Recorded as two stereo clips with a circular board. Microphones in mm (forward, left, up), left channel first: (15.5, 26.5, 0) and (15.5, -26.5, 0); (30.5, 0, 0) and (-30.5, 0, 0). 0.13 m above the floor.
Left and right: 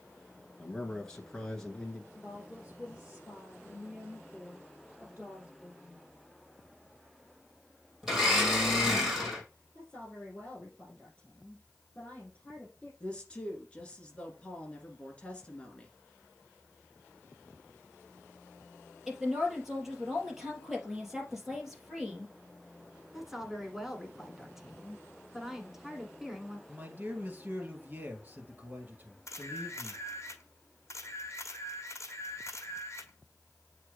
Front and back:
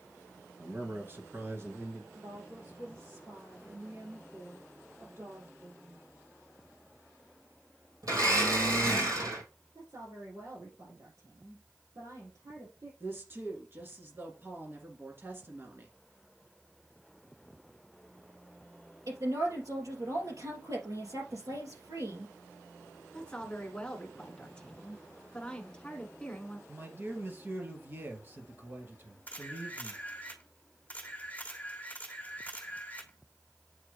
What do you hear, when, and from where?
0.6 s a man speaking: 165° left, 1.4 m
2.1 s a woman speaking: 165° right, 3 m
8.0 s a blender: 175° right, 2.5 m
9.8 s a woman speaking: 160° left, 4 m
13.0 s a woman speaking: 150° left, 1.7 m
19.1 s a woman speaking: 175° right, 3 m
23.1 s a woman speaking: 20° right, 1.2 m
26.7 s a man speaking: 135° right, 2.5 m
29.3 s a camera shutter: 65° left, 1.1 m